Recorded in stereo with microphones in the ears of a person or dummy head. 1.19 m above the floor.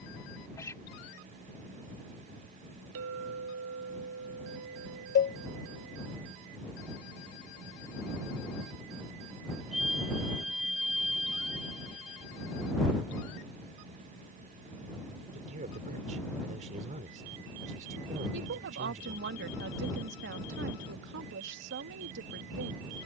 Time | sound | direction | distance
0.6 | a guitar | 20° left (ahead or behind) | ?
3.0 | a clink | 75° right (ahead or behind) | ?
5.2 | a cowbell | 45° left (ahead or behind) | ?
9.7 | a violin | 5° right (ahead or behind) | ?
15.3 | a man speaking | 45° right (ahead or behind) | ?
18.3 | a woman speaking | 50° right (ahead or behind) | ?